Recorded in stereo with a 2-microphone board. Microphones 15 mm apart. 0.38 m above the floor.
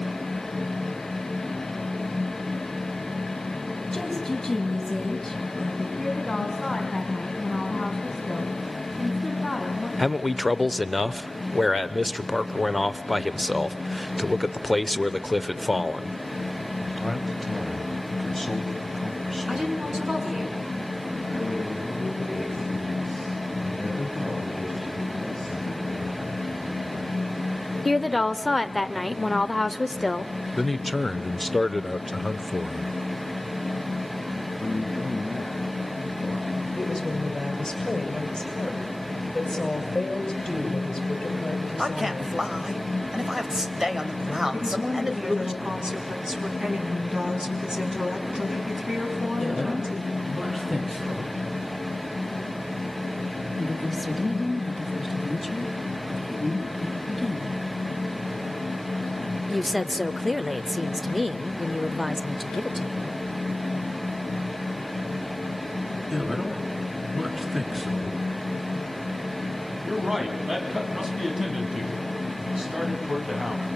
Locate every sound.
3.9 s a woman speaking: 20° left (ahead or behind), 5 m
6.0 s a woman speaking: 20° left (ahead or behind), 3.5 m
10.0 s a man speaking: centre (ahead or behind), 0.9 m
16.8 s a man speaking: 25° left (ahead or behind), 2.5 m
19.5 s a woman speaking: 75° right (ahead or behind), 5 m
21.3 s a man speaking: 35° left (ahead or behind), 9.5 m
27.9 s a woman speaking: 15° left (ahead or behind), 0.8 m
30.6 s a man speaking: 20° left (ahead or behind), 0.8 m
34.6 s a man speaking: 25° right (ahead or behind), 4 m
36.8 s a woman speaking: 50° left (ahead or behind), 2.5 m
41.8 s a man speaking: 35° right (ahead or behind), 1.7 m
44.5 s a woman speaking: 65° right (ahead or behind), 4 m
49.4 s a man speaking: 15° right (ahead or behind), 9.5 m
53.6 s a woman speaking: 30° right (ahead or behind), 3.5 m
59.5 s a woman speaking: centre (ahead or behind), 0.9 m
66.1 s a man speaking: 35° right (ahead or behind), 5 m
69.8 s a man speaking: 45° right (ahead or behind), 3.5 m